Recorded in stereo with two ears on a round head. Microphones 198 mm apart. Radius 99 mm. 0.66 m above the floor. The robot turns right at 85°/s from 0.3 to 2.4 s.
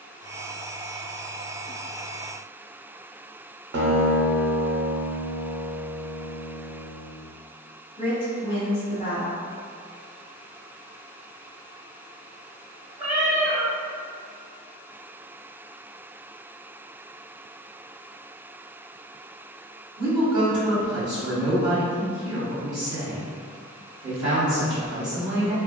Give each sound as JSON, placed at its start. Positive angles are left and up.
{"t": 3.7, "sound": "a guitar", "side_deg": -55, "distance_m": 0.5}
{"t": 8.0, "sound": "a woman speaking", "side_deg": 25, "distance_m": 0.9}
{"t": 13.0, "sound": "a cat meowing", "side_deg": -10, "distance_m": 0.5}
{"t": 20.0, "sound": "a woman speaking", "side_deg": -25, "distance_m": 1.7}